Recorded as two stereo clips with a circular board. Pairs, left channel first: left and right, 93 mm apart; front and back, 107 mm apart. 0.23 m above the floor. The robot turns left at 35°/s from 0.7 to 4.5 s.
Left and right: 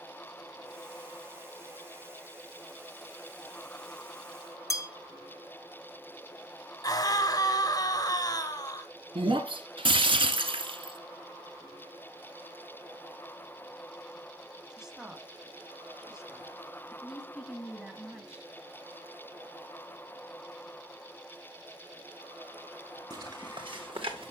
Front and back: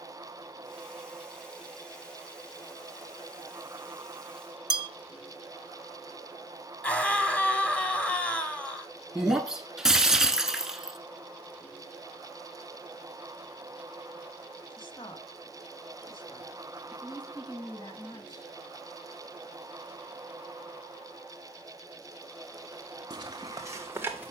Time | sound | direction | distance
4.7 | a bell | 140° left | 0.6 m
6.8 | a scream | 75° left | 1.3 m
9.2 | breaking glass | 95° right | 1.0 m
14.7 | a woman speaking | 10° right | 1.4 m
16.9 | a woman speaking | 15° right | 1.9 m
23.1 | footsteps | 130° right | 3 m